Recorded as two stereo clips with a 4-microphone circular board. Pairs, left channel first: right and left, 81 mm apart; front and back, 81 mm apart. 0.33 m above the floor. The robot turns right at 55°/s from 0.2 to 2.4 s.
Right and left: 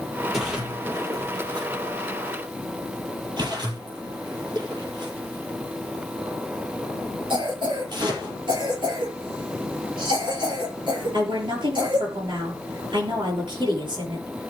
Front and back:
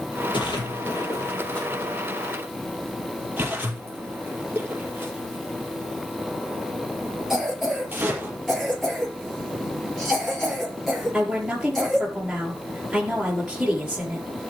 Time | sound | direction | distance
0.3 | a splash | straight ahead | 5.5 m
7.3 | a cough | 90° left | 7 m
11.1 | a woman speaking | 100° left | 7 m